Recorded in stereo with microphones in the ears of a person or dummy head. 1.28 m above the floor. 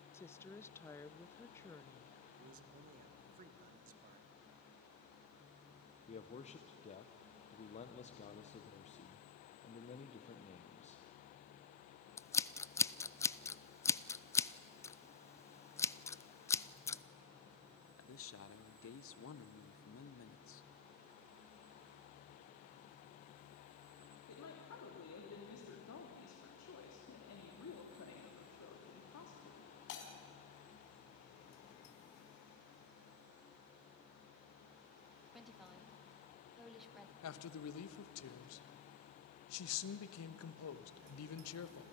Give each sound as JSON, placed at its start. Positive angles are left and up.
{"t": 0.1, "sound": "a woman speaking", "side_deg": 15, "distance_m": 0.5}
{"t": 2.4, "sound": "a man speaking", "side_deg": -45, "distance_m": 1.5}
{"t": 6.1, "sound": "a man speaking", "side_deg": 30, "distance_m": 0.9}
{"t": 12.2, "sound": "scissors", "side_deg": 10, "distance_m": 0.5}
{"t": 18.0, "sound": "a man speaking", "side_deg": 60, "distance_m": 1.0}
{"t": 24.3, "sound": "a woman speaking", "side_deg": 85, "distance_m": 2.5}
{"t": 29.9, "sound": "breaking glass", "side_deg": 65, "distance_m": 3.5}
{"t": 35.3, "sound": "a woman speaking", "side_deg": 0, "distance_m": 2.0}
{"t": 37.2, "sound": "a man speaking", "side_deg": 80, "distance_m": 1.1}